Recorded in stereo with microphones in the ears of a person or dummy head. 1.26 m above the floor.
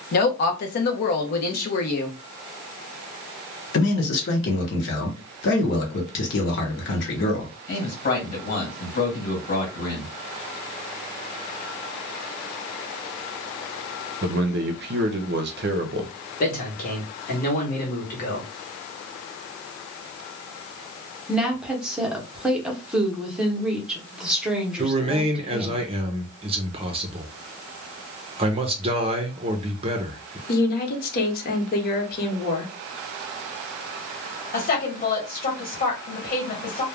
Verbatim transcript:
No office in the world would insure you. The man is a striking-looking fellow, very well equipped to steal the heart of the country girl. Amos brightened at once and broke into a broad grin. But when they appeared, it was terrible. Bedtime came, and no one made a move to go. Knapp had set a plate of food within reach of the strangers. To remain as I am is impossible. I must die or be better. The United States and the European War. A second bullet struck a spark from the pavement beside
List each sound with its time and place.
0.1 s a woman speaking: 55° left (ahead or behind), 0.7 m
3.7 s a man speaking: 60° left (ahead or behind), 1.3 m
7.7 s a man speaking: 50° left (ahead or behind), 1.4 m
14.2 s a man speaking: 50° right (ahead or behind), 0.5 m
16.4 s a man speaking: 50° left (ahead or behind), 1.1 m
21.3 s a woman speaking: centre (ahead or behind), 0.8 m
24.8 s a man speaking: 25° right (ahead or behind), 0.6 m
30.5 s a woman speaking: 50° left (ahead or behind), 0.9 m
34.5 s a woman speaking: 50° left (ahead or behind), 1.4 m